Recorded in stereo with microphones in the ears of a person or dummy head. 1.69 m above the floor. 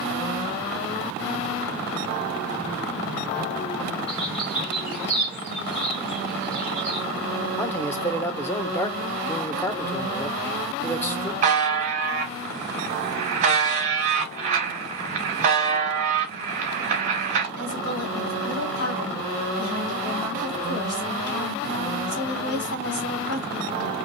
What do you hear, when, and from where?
4.1 s a bird: 35° left (ahead or behind), 1.3 m
7.6 s a man speaking: 10° left (ahead or behind), 0.6 m
11.4 s a buzzer: 45° right (ahead or behind), 1.1 m
17.6 s a woman speaking: 65° left (ahead or behind), 1.6 m